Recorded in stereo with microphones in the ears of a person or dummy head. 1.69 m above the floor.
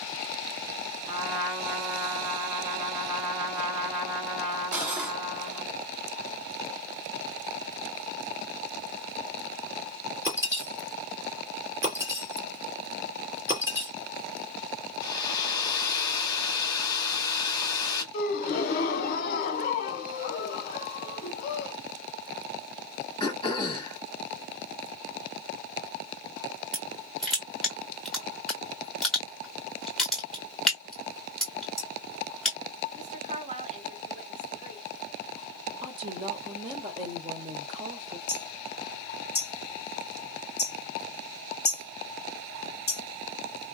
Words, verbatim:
I do not remember anyone named Carford.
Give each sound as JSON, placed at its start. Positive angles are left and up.
{"t": 1.1, "sound": "a trumpet", "side_deg": 5, "distance_m": 2.0}
{"t": 4.7, "sound": "cutlery clinking", "side_deg": -10, "distance_m": 1.3}
{"t": 10.2, "sound": "breaking glass", "side_deg": -10, "distance_m": 2.5}
{"t": 15.0, "sound": "a hair dryer", "side_deg": 25, "distance_m": 1.4}
{"t": 18.1, "sound": "a gasp", "side_deg": 50, "distance_m": 0.8}
{"t": 23.2, "sound": "throat clearing", "side_deg": 25, "distance_m": 2.5}
{"t": 26.7, "sound": "crushing", "side_deg": 5, "distance_m": 0.9}
{"t": 33.0, "sound": "a woman speaking", "side_deg": -40, "distance_m": 1.2}
{"t": 35.8, "sound": "a woman speaking", "side_deg": -25, "distance_m": 1.3}
{"t": 38.3, "sound": "hammering", "side_deg": 15, "distance_m": 0.8}